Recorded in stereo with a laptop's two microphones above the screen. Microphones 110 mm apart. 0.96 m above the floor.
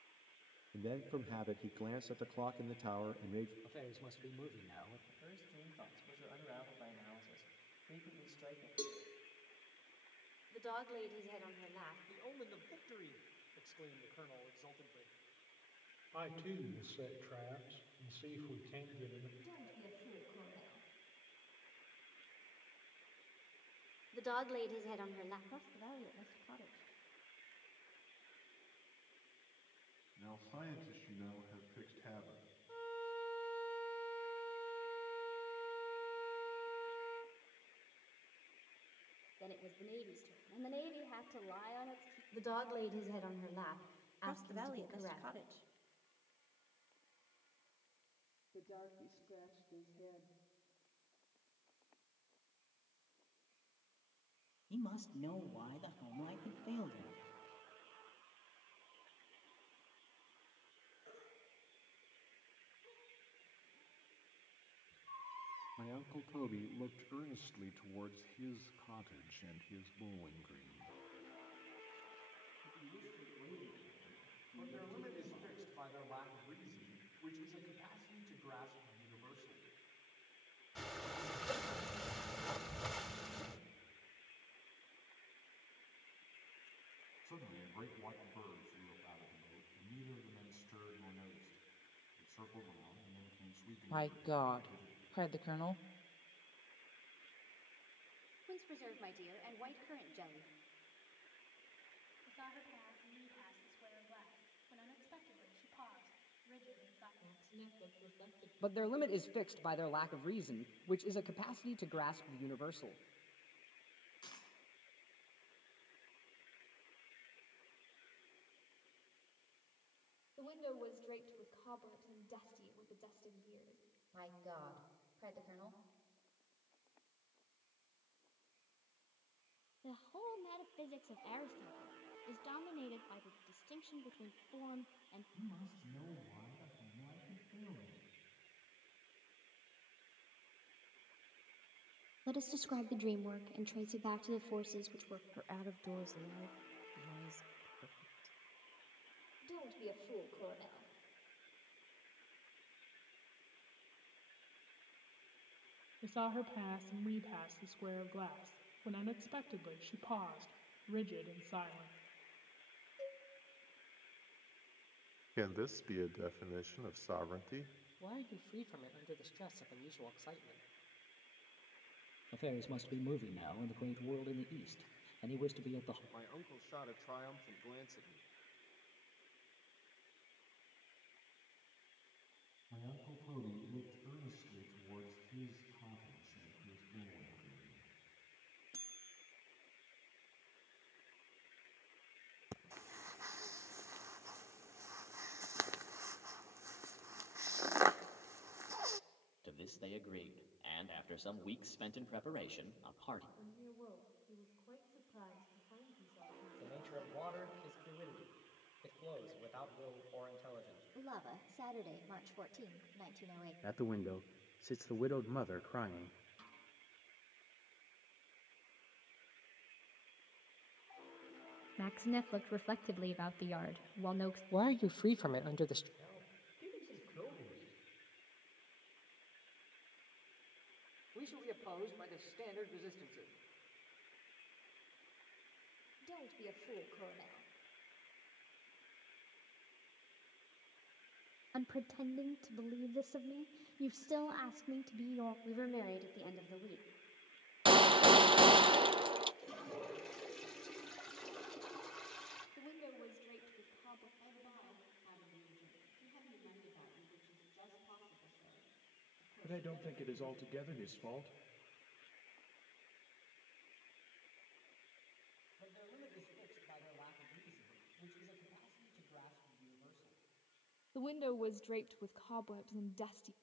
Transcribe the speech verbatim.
And then, from habit, he glanced at the clock in the tower and made Affairs must be moving now. The Earth's dream thoughts, which are unraveled by analysis, frequently strike at The dog laid his head on her lap. The omen of victory! Exclaimed the colonel exultantly. I too will set traps and see if we can't get an Don't be a fool, Coronel. The dog laid his head on her lap. Cross the valley at West Cottage. Now scientists, you know, have fixed habit. Then it was the Navy's turn, and the Navy had to lie on its... The dog laid his head on her lap, asked the valley at West Cottage. The darky scratched his head. He must know why the homelight had failed him. My Uncle Toby looked earnestly towards his cottage and his bowling green. But their limit is fixed by their lack of reason, which is a capacity to grasp universally. Suddenly, a great white bird flew up out of the boat, and neither of the men stirred nor noticed. It circled round, and then came sweeping My over God! cried the colonel. Quince preserve, my dear, and white currant jelly. I saw her pass and repass the square of glass, when unexpectedly she paused, rigid and thoughtful. But their limit is fixed by their lack of reason, which is a capacity to grasp the universal. The window was draped with cobwebs and dusty with the dust of years. My God! cried the colonel. The whole metaphysics of Aristotle is dominated by the distinction between form and... You must know why the homelight had failed him. Let us describe the dream work and trace it back to the forces which were... Her out-of-doors life was perfect. Don't be a fool, Coronel. I saw her pass and repass the square of glass, when unexpectedly she paused, rigid and silent. Can this be a definition of sovereignty? Why are you free from it under the stress of unusual excitement? Affairs must be moving now in the great world in the East, and he was to be at the... My uncle shot a triumphant glance at me. My Uncle Toby looked earnestly towards his cottage and his bowling green. To this they agreed, and after some weeks spent in preparation, a party... When he awoke, he was quite surprised to find himself in... The nature of water is fluidity. It flows without will or intelligence. Lava, Saturday, March fourteenth, nineteen oh eight. At the window sits the widowed mother crying. Maxineff looked reflectively about the yard, while Noakes... Why are you free from it under the... St- no, give us his clothes. We shall be opposed by the standard resistances. Don't be a fool, Coronel. And pretending to believe this of me, you still ask me to be your... We were married at the end of the week. The window was draped with cobwebs. I would not out of the agent. You have your money about you, which is just possible, sir. But I don't think it is altogether his fault. But their limit is fixed by their lack of reason, which is a capacity to grasp the universal. The window was draped with cobwebs and dusty...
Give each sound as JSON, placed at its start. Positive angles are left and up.
{"t": 0.7, "sound": "a man speaking", "side_deg": -50, "distance_m": 0.9}
{"t": 3.6, "sound": "a man speaking", "side_deg": 10, "distance_m": 2.5}
{"t": 5.1, "sound": "a man speaking", "side_deg": 0, "distance_m": 5.0}
{"t": 8.8, "sound": "a cowbell", "side_deg": -15, "distance_m": 5.0}
{"t": 10.5, "sound": "a woman speaking", "side_deg": 5, "distance_m": 3.5}
{"t": 12.1, "sound": "a man speaking", "side_deg": 35, "distance_m": 1.6}
{"t": 16.1, "sound": "a man speaking", "side_deg": -20, "distance_m": 4.5}
{"t": 19.4, "sound": "a woman speaking", "side_deg": 25, "distance_m": 7.0}
{"t": 24.1, "sound": "a woman speaking", "side_deg": 5, "distance_m": 2.5}
{"t": 25.5, "sound": "a woman speaking", "side_deg": 40, "distance_m": 2.0}
{"t": 30.2, "sound": "a man speaking", "side_deg": 15, "distance_m": 7.5}
{"t": 32.7, "sound": "a violin", "side_deg": 15, "distance_m": 0.7}
{"t": 39.4, "sound": "a woman speaking", "side_deg": 30, "distance_m": 1.5}
{"t": 42.3, "sound": "a woman speaking", "side_deg": 30, "distance_m": 3.0}
{"t": 44.2, "sound": "a woman speaking", "side_deg": -25, "distance_m": 2.5}
{"t": 48.5, "sound": "a woman speaking", "side_deg": 60, "distance_m": 2.0}
{"t": 54.7, "sound": "a man speaking", "side_deg": 70, "distance_m": 2.0}
{"t": 61.0, "sound": "a baby crying", "side_deg": 70, "distance_m": 7.0}
{"t": 65.8, "sound": "a man speaking", "side_deg": 15, "distance_m": 1.2}
{"t": 72.6, "sound": "a man speaking", "side_deg": 70, "distance_m": 8.5}
{"t": 74.6, "sound": "a man speaking", "side_deg": -5, "distance_m": 8.5}
{"t": 80.8, "sound": "breathing", "side_deg": 0, "distance_m": 1.4}
{"t": 87.2, "sound": "a man speaking", "side_deg": 25, "distance_m": 7.0}
{"t": 93.9, "sound": "a woman speaking", "side_deg": 45, "distance_m": 0.6}
{"t": 98.5, "sound": "a woman speaking", "side_deg": -20, "distance_m": 2.5}
{"t": 102.3, "sound": "a woman speaking", "side_deg": -10, "distance_m": 5.5}
{"t": 107.2, "sound": "a woman speaking", "side_deg": 75, "distance_m": 4.0}
{"t": 108.6, "sound": "a man speaking", "side_deg": 50, "distance_m": 0.7}
{"t": 114.2, "sound": "a dropped coin", "side_deg": 45, "distance_m": 3.0}
{"t": 120.4, "sound": "a woman speaking", "side_deg": 55, "distance_m": 3.5}
{"t": 124.1, "sound": "a woman speaking", "side_deg": -30, "distance_m": 3.5}
{"t": 129.8, "sound": "a woman speaking", "side_deg": 60, "distance_m": 1.0}
{"t": 135.3, "sound": "a man speaking", "side_deg": 35, "distance_m": 6.5}
{"t": 142.3, "sound": "a woman speaking", "side_deg": -50, "distance_m": 1.5}
{"t": 145.3, "sound": "a woman speaking", "side_deg": -25, "distance_m": 0.6}
{"t": 149.4, "sound": "a woman speaking", "side_deg": 50, "distance_m": 4.0}
{"t": 156.0, "sound": "a woman speaking", "side_deg": -55, "distance_m": 1.3}
{"t": 163.0, "sound": "a cowbell", "side_deg": -5, "distance_m": 1.6}
{"t": 165.4, "sound": "a man speaking", "side_deg": -25, "distance_m": 0.8}
{"t": 168.0, "sound": "a man speaking", "side_deg": 40, "distance_m": 1.6}
{"t": 172.3, "sound": "a man speaking", "side_deg": 70, "distance_m": 1.0}
{"t": 176.1, "sound": "a man speaking", "side_deg": 35, "distance_m": 0.9}
{"t": 182.7, "sound": "a man speaking", "side_deg": 30, "distance_m": 7.5}
{"t": 188.7, "sound": "a bell", "side_deg": -25, "distance_m": 1.1}
{"t": 192.5, "sound": "breathing", "side_deg": -25, "distance_m": 0.7}
{"t": 199.4, "sound": "a man speaking", "side_deg": 60, "distance_m": 1.5}
{"t": 203.4, "sound": "a woman speaking", "side_deg": 30, "distance_m": 4.5}
{"t": 206.6, "sound": "a man speaking", "side_deg": 0, "distance_m": 4.5}
{"t": 210.9, "sound": "a woman speaking", "side_deg": -30, "distance_m": 2.0}
{"t": 213.6, "sound": "a man speaking", "side_deg": 25, "distance_m": 0.5}
{"t": 216.4, "sound": "a snare drum", "side_deg": -10, "distance_m": 9.0}
{"t": 221.8, "sound": "a woman speaking", "side_deg": 15, "distance_m": 0.8}
{"t": 224.5, "sound": "a man speaking", "side_deg": 45, "distance_m": 0.5}
{"t": 226.0, "sound": "a man speaking", "side_deg": 15, "distance_m": 4.0}
{"t": 231.2, "sound": "a man speaking", "side_deg": -15, "distance_m": 3.0}
{"t": 236.0, "sound": "a woman speaking", "side_deg": 35, "distance_m": 1.7}
{"t": 241.5, "sound": "a woman speaking", "side_deg": -35, "distance_m": 0.7}
{"t": 245.4, "sound": "a woman speaking", "side_deg": 35, "distance_m": 1.4}
{"t": 247.7, "sound": "a gunshot", "side_deg": -50, "distance_m": 0.7}
{"t": 249.4, "sound": "a toilet flushing", "side_deg": 5, "distance_m": 3.0}
{"t": 252.6, "sound": "a woman speaking", "side_deg": 75, "distance_m": 2.5}
{"t": 254.2, "sound": "a woman speaking", "side_deg": 80, "distance_m": 8.0}
{"t": 259.4, "sound": "a man speaking", "side_deg": 20, "distance_m": 0.9}
{"t": 265.6, "sound": "a man speaking", "side_deg": 80, "distance_m": 5.5}
{"t": 270.9, "sound": "a woman speaking", "side_deg": 60, "distance_m": 0.6}